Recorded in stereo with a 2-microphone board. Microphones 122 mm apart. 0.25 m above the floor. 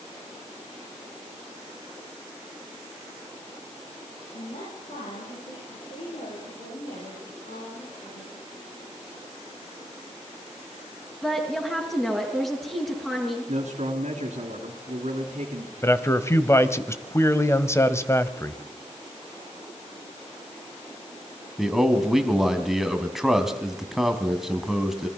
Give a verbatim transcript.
And that's fine, because we know that the name is long and But you'll have to know it. There's a taint upon me. No strong measures, however. We're really taking it. But after a few bites, it was queerly unsatisfactory. The old legal idea of a trust is the confidence imposed at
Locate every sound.
4.3 s a woman speaking: 75° left (ahead or behind), 10 m; by 8.3 s 85° left, 15 m
11.2 s a woman speaking: 5° left (ahead or behind), 3 m
13.5 s a man speaking: 65° right (ahead or behind), 2.5 m
15.8 s a man speaking: 20° left (ahead or behind), 1.0 m
21.6 s a man speaking: 5° right (ahead or behind), 2 m